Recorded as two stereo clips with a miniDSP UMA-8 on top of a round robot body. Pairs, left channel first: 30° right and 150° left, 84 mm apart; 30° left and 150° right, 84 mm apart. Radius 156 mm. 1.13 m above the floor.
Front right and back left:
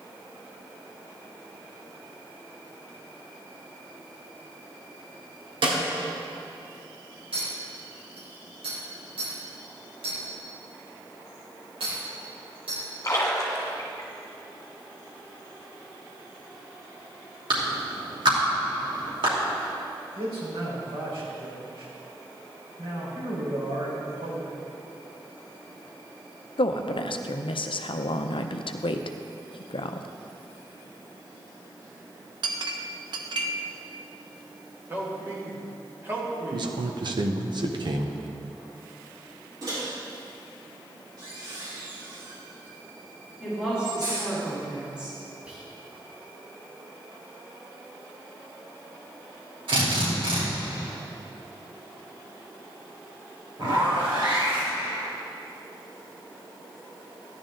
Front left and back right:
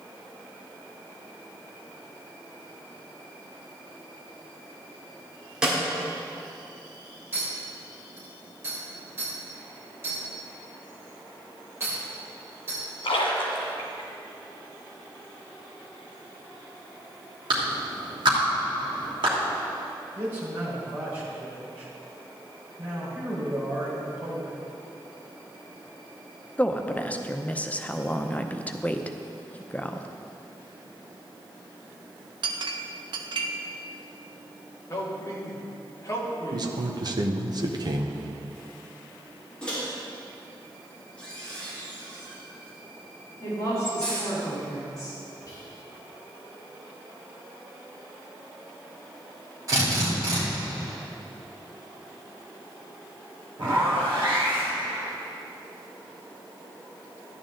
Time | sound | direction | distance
5.6 | a snare drum | 130° left | 1.8 m
7.3 | a clink | 150° left | 4.5 m
13.0 | a splash | 30° left | 1.9 m
17.5 | a clap | straight behind | 3 m
20.1 | a man speaking | 145° left | 4.5 m
26.6 | a woman speaking | 45° right | 0.6 m
32.4 | a clink | straight behind | 0.5 m
34.9 | a man speaking | 85° left | 2 m
36.5 | a man speaking | 175° left | 1.0 m
39.6 | a microwave | 110° left | 4.5 m
43.4 | a woman speaking | 75° left | 4.5 m
45.5 | whispering | 75° left | 2 m
49.7 | a drill | 160° left | 3.5 m
53.6 | a zipper | straight behind | 3.5 m